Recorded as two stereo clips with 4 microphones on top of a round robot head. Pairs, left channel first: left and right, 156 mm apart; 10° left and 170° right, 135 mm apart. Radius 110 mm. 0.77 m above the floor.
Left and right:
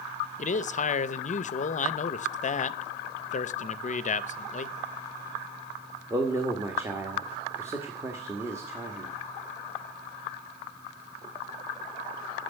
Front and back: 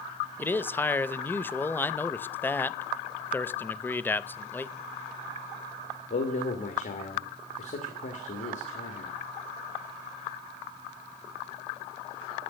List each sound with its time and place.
0.4 s a man speaking: 85° left, 0.6 m
6.1 s a man speaking: 20° right, 1.3 m